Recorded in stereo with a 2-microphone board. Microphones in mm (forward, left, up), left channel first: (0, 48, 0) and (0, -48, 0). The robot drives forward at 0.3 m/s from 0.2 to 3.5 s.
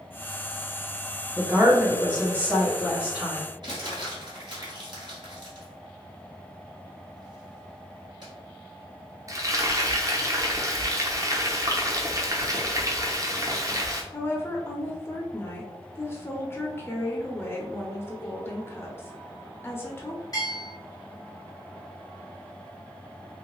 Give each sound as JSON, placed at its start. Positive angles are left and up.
{"t": 1.4, "sound": "a woman speaking", "side_deg": -20, "distance_m": 1.2}
{"t": 3.6, "sound": "crumpling", "side_deg": -50, "distance_m": 1.6}
{"t": 9.3, "sound": "frying", "side_deg": -35, "distance_m": 0.6}
{"t": 14.1, "sound": "a woman speaking", "side_deg": 25, "distance_m": 0.8}
{"t": 20.3, "sound": "a bell", "side_deg": 40, "distance_m": 1.4}